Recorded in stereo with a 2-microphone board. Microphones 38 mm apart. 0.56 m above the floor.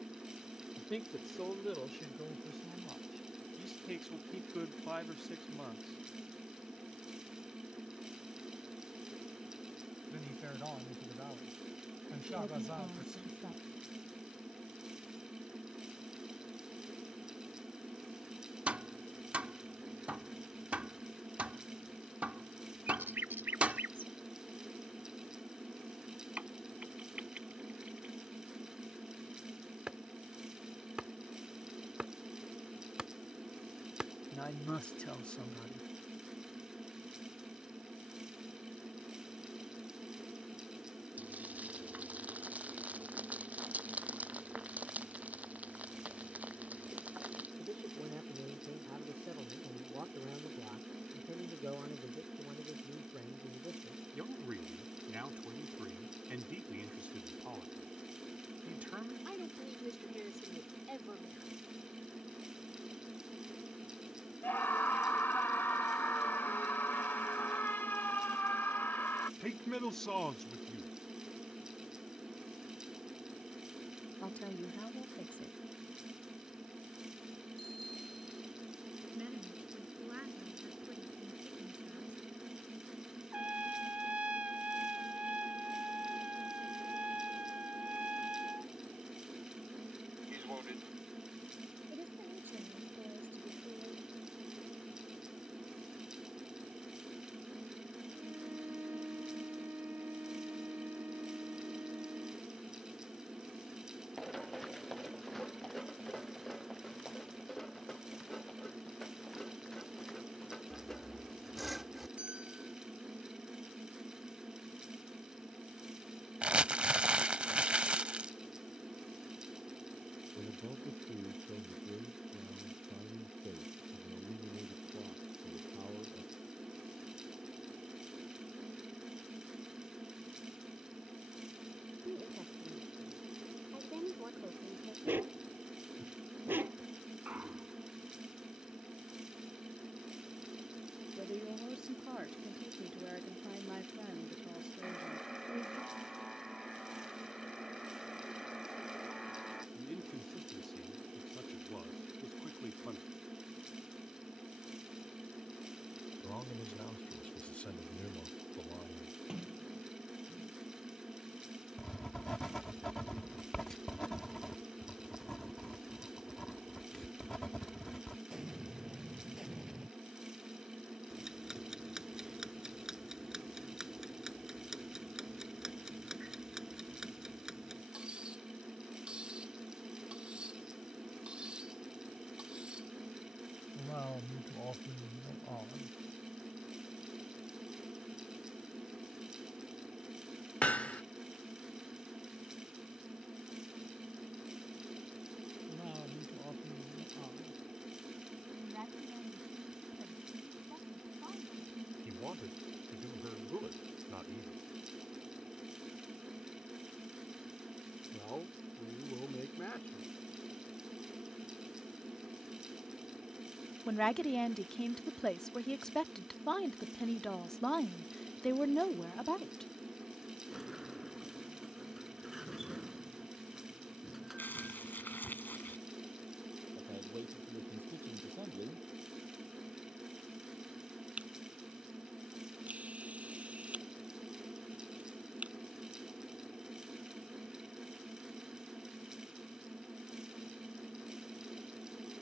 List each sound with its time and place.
0.8 s a woman speaking: 15° left (ahead or behind); by 3.3 s 5° right (ahead or behind)
3.6 s a man speaking: 10° right (ahead or behind)
10.1 s a man speaking: 20° right (ahead or behind)
12.2 s a woman speaking: 40° right (ahead or behind)
18.7 s tapping: 40° right (ahead or behind)
22.9 s a bird: 85° right
26.4 s a crack: 40° right (ahead or behind)
29.9 s chopping: 25° right (ahead or behind)
34.3 s a man speaking: 30° left (ahead or behind)
41.2 s frying: 45° right (ahead or behind)
47.6 s a man speaking: 60° right (ahead or behind)
54.1 s a man speaking: 35° right (ahead or behind)
59.2 s a woman speaking: 10° right (ahead or behind)
64.4 s a scream: 65° left (ahead or behind)
69.4 s a man speaking: 10° left (ahead or behind)
74.2 s a woman speaking: 45° left (ahead or behind)
77.6 s a bicycle bell: 5° left (ahead or behind)
79.1 s a woman speaking: 30° right (ahead or behind)
83.3 s a trumpet: 40° right (ahead or behind)
90.3 s a man speaking: 50° right (ahead or behind)
91.9 s a woman speaking: 65° right (ahead or behind)
98.1 s a violin: 70° right (ahead or behind)
104.2 s running footsteps: 5° left (ahead or behind); by 111.7 s 10° left (ahead or behind)
110.7 s sawing: 5° right (ahead or behind)
112.2 s a bell: 30° right (ahead or behind)
116.4 s crumpling: 30° right (ahead or behind)
120.3 s a man speaking: 50° right (ahead or behind)
132.1 s a woman speaking: 35° right (ahead or behind)
135.1 s a dog barking: 70° right (ahead or behind)
137.2 s a clunk: 50° right (ahead or behind)
141.2 s a woman speaking: 20° right (ahead or behind)
144.8 s a buzzer: 5° right (ahead or behind)
149.8 s a man speaking: 10° left (ahead or behind)
156.2 s a man speaking: 35° left (ahead or behind)
159.3 s a sliding door: 20° right (ahead or behind)
161.8 s writing: 20° left (ahead or behind)
168.3 s an explosion: 15° right (ahead or behind)
171.1 s ticking: 15° right (ahead or behind)
177.9 s cutlery clinking: 30° right (ahead or behind)
183.8 s a woman speaking: 75° left (ahead or behind)
190.6 s hammering: 40° left (ahead or behind)
195.7 s a woman speaking: 20° right (ahead or behind)
198.6 s a woman speaking: 35° right (ahead or behind)
202.1 s a man speaking: 60° right (ahead or behind)
208.1 s a man speaking: 35° left (ahead or behind)
213.9 s a woman speaking: 15° left (ahead or behind)
220.5 s a sliding door: 10° right (ahead or behind)
224.4 s crumpling: 65° left (ahead or behind)
226.8 s a man speaking: 80° right
231.2 s a camera shutter: 40° right (ahead or behind)